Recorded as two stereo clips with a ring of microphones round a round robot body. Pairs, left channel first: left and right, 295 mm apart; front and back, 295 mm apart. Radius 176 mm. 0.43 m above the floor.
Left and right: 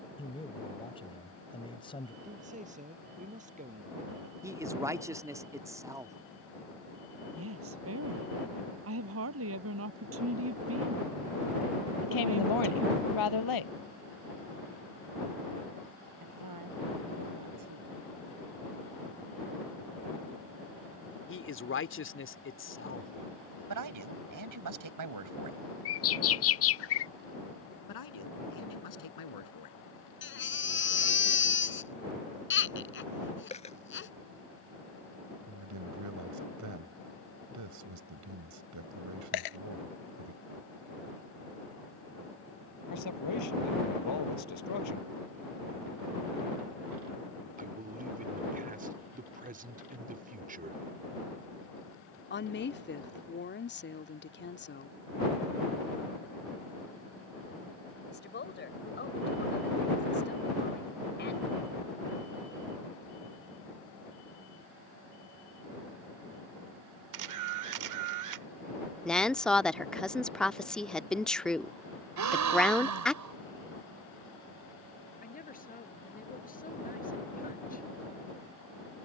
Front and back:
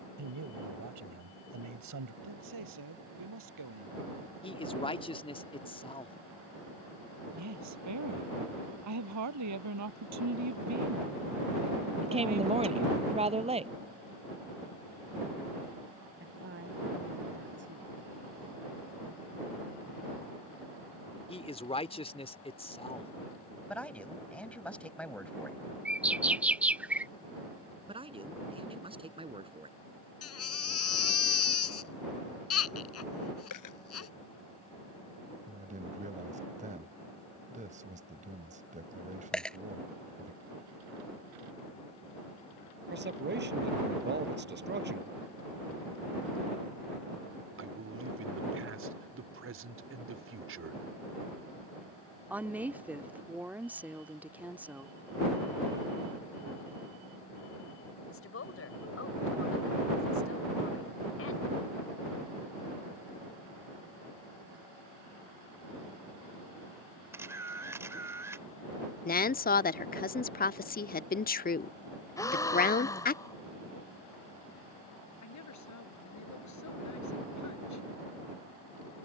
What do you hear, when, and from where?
0.2 s a man speaking: 165° left
2.2 s a man speaking: 160° right
4.4 s a man speaking: 30° right
7.3 s a woman speaking: 140° right
12.0 s a woman speaking: 110° left
16.2 s a woman speaking: 125° right
21.3 s a man speaking: 65° left
23.7 s a man speaking: 85° right
25.9 s a bird: 95° left
27.9 s a man speaking: 110° left
30.2 s a baby crying: 40° left
33.5 s a dropped coin: 20° left
35.5 s a man speaking: 115° right
39.3 s a dropped coin: 85° left
42.9 s a man speaking: 125° left
47.6 s a man speaking: 145° right
52.3 s a woman speaking: 100° left
58.1 s a woman speaking: 40° left
67.1 s a camera shutter: 100° right
69.0 s a woman speaking: 5° left
72.2 s a gasp: 80° right
75.2 s a woman speaking: 30° left